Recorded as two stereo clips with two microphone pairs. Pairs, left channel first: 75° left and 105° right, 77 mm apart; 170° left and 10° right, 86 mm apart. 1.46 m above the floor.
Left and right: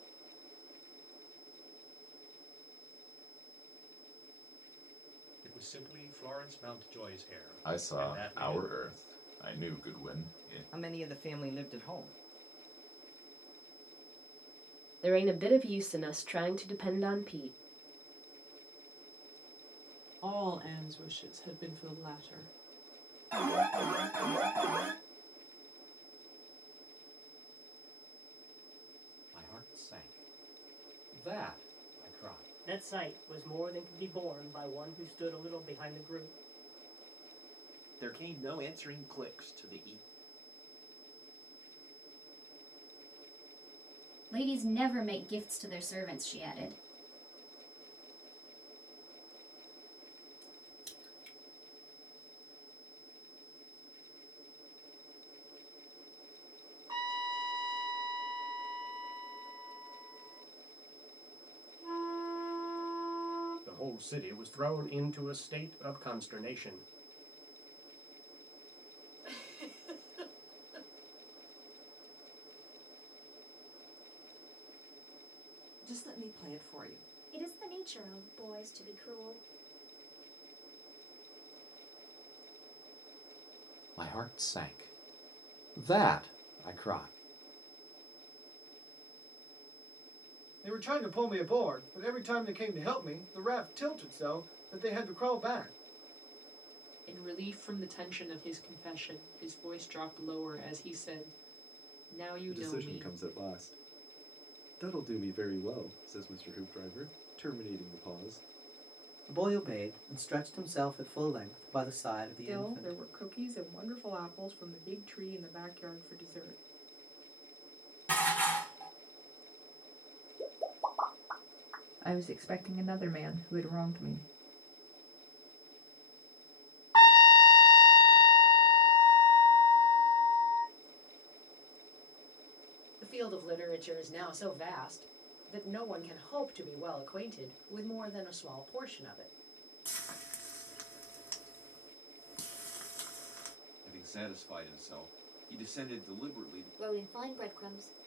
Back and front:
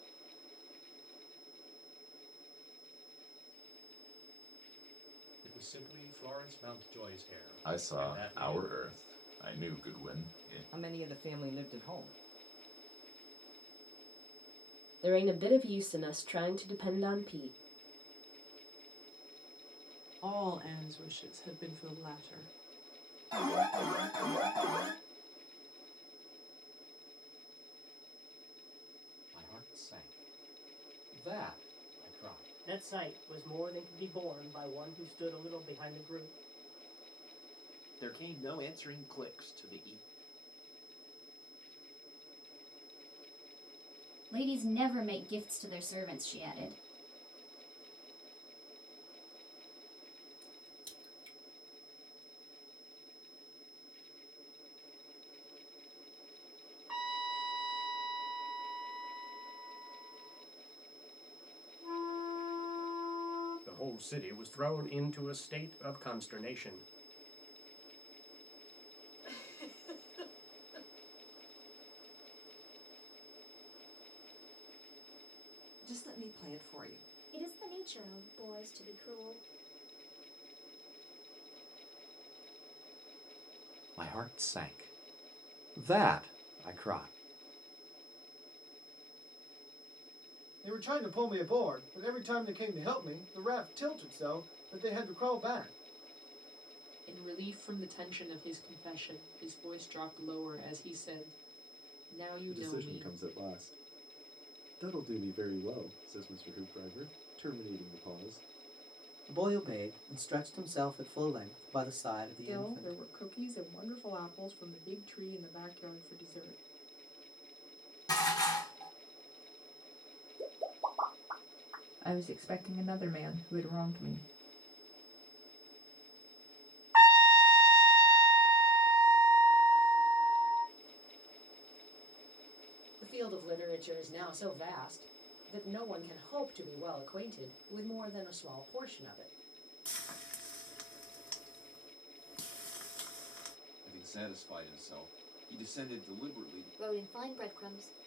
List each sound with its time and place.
5.4 s a man speaking: straight ahead, 1.1 m
7.7 s a man speaking: 35° left, 0.8 m
10.7 s a man speaking: 5° right, 0.6 m
15.0 s a woman speaking: 30° right, 1.0 m
20.2 s a woman speaking: 70° right, 0.9 m
23.3 s an alarm: 45° right, 2.5 m
29.3 s a man speaking: 35° right, 1.3 m
32.6 s a man speaking: 50° right, 2 m
38.0 s a man speaking: 155° right, 0.7 m
44.3 s a woman speaking: 15° right, 2.5 m
50.4 s a crack: 20° right, 2.5 m
56.9 s a trumpet: 90° right, 0.9 m
61.8 s a flute: 25° right, 2 m
63.7 s a man speaking: 105° right, 0.8 m
69.2 s a giggle: 175° right, 1.3 m
75.8 s a woman speaking: 55° right, 0.9 m
77.3 s a woman speaking: 15° right, 2 m
84.0 s a man speaking: 50° left, 0.6 m
90.6 s a man speaking: 25° right, 2 m
97.1 s a woman speaking: 25° right, 1.4 m
102.5 s a man speaking: 5° right, 0.9 m
109.3 s a man speaking: 35° right, 1.3 m
112.5 s a woman speaking: 175° right, 0.9 m
118.1 s dishes clattering: 135° left, 0.8 m
120.4 s a pop: 20° right, 1.3 m
122.0 s a woman speaking: 55° right, 1.6 m
126.9 s a trumpet: 50° left, 0.7 m
133.0 s a woman speaking: 5° right, 1.3 m
139.8 s frying: 100° left, 0.9 m
143.8 s a man speaking: 35° right, 1.4 m
146.8 s a woman speaking: 85° right, 0.8 m